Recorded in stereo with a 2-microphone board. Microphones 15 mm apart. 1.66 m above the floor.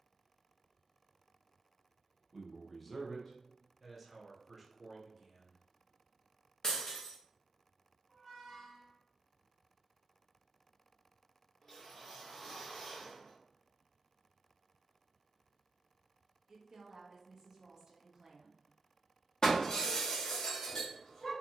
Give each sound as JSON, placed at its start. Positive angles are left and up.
{"t": 2.3, "sound": "a man speaking", "side_deg": -15, "distance_m": 0.8}
{"t": 3.8, "sound": "a man speaking", "side_deg": -5, "distance_m": 0.7}
{"t": 6.6, "sound": "breaking glass", "side_deg": 30, "distance_m": 0.9}
{"t": 8.1, "sound": "a squeak", "side_deg": 20, "distance_m": 0.8}
{"t": 11.6, "sound": "a whoosh", "side_deg": 30, "distance_m": 1.3}
{"t": 16.5, "sound": "a woman speaking", "side_deg": -35, "distance_m": 0.8}
{"t": 19.4, "sound": "breaking glass", "side_deg": 35, "distance_m": 1.1}